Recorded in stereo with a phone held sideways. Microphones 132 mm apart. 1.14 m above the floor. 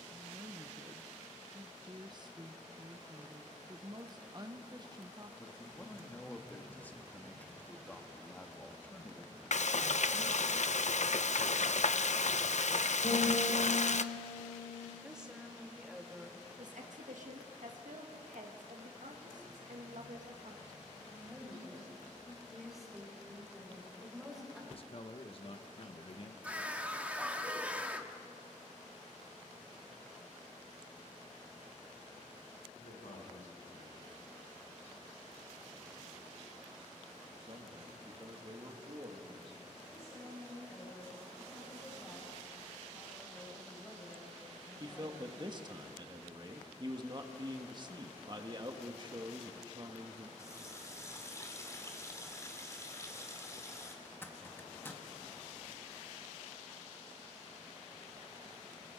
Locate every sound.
0.1 s a woman speaking: 35° right (ahead or behind), 1.1 m
5.4 s a man speaking: 15° left (ahead or behind), 2 m
9.5 s frying: 65° left (ahead or behind), 0.6 m
13.0 s a guitar: 65° left (ahead or behind), 5 m
15.0 s a woman speaking: 5° right (ahead or behind), 2 m
16.6 s a woman speaking: 70° right (ahead or behind), 1.8 m
21.1 s a woman speaking: centre (ahead or behind), 5.5 m
24.7 s a man speaking: 45° left (ahead or behind), 1.1 m
26.4 s a scream: 10° right (ahead or behind), 1.9 m
32.7 s a man speaking: 75° left (ahead or behind), 8.5 m
37.4 s a man speaking: 40° right (ahead or behind), 2.5 m
39.9 s a woman speaking: 25° left (ahead or behind), 6 m
44.8 s a man speaking: 35° right (ahead or behind), 1.4 m
50.4 s a running tap: 25° left (ahead or behind), 2.5 m
54.0 s a zipper: 15° left (ahead or behind), 1.7 m